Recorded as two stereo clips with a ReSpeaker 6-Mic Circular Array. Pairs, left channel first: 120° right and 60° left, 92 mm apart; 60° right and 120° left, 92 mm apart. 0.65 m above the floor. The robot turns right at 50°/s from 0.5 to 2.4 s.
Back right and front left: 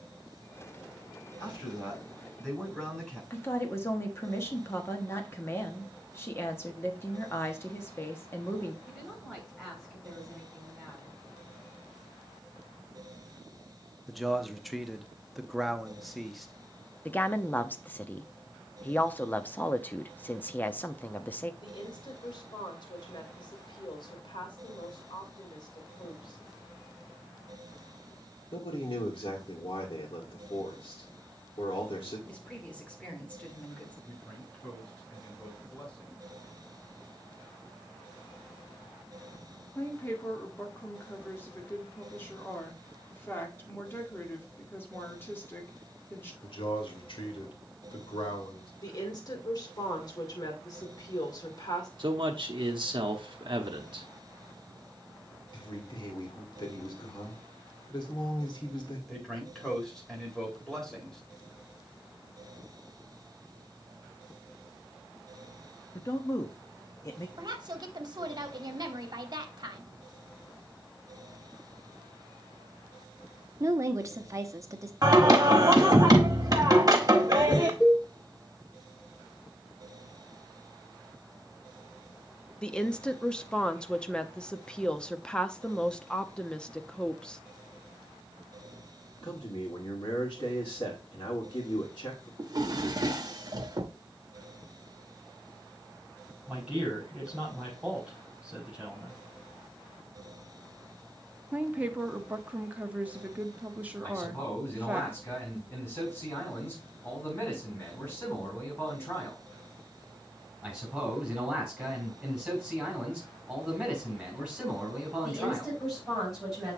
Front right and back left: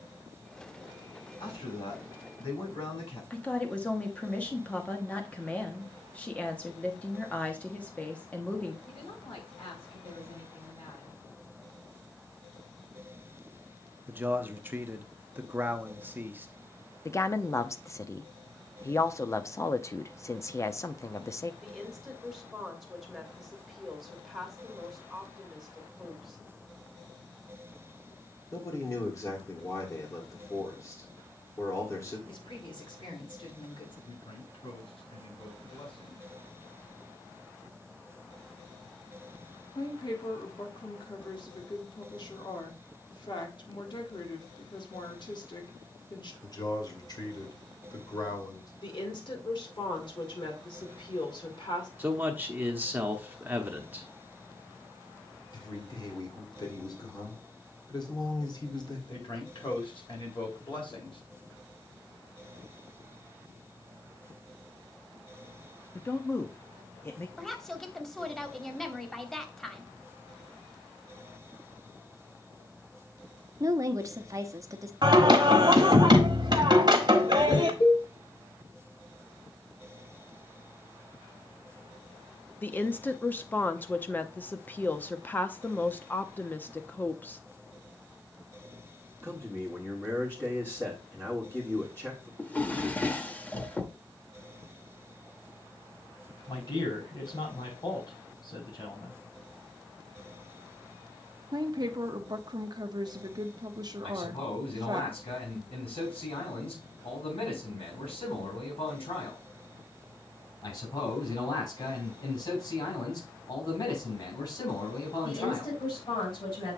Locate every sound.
1.4 s a man speaking: 90° right, 5 m; by 3.2 s 40° right, 5 m
3.3 s a woman speaking: 115° right, 1.1 m
8.9 s a woman speaking: 35° right, 5 m
14.1 s a man speaking: 150° left, 0.7 m
17.1 s a woman speaking: 70° right, 0.5 m
21.6 s a woman speaking: 150° right, 2 m
28.5 s a man speaking: 115° right, 2.0 m
32.3 s a woman speaking: 45° right, 2 m
34.0 s a man speaking: 40° right, 4.5 m
39.8 s a woman speaking: 60° right, 1.7 m
46.4 s a man speaking: 100° right, 2.0 m
48.8 s a woman speaking: 85° right, 2.5 m
52.0 s a man speaking: 50° left, 0.8 m
55.5 s a man speaking: 95° right, 2 m
59.1 s a man speaking: 35° right, 3 m
66.0 s a man speaking: 105° right, 0.6 m
67.4 s a woman speaking: 25° left, 1.2 m
73.6 s a woman speaking: 90° left, 0.8 m
75.0 s singing: 95° left, 1.3 m
77.8 s a cowbell: 20° right, 5 m
82.6 s a woman speaking: 60° right, 0.5 m
89.2 s a man speaking: 135° right, 2.0 m
92.4 s a drawer: 15° left, 0.7 m
96.5 s a man speaking: 20° right, 5.5 m
101.5 s a woman speaking: 125° left, 0.7 m
104.0 s a man speaking: 50° right, 5 m
110.6 s a man speaking: 25° right, 4.5 m
115.2 s a woman speaking: 25° right, 4.5 m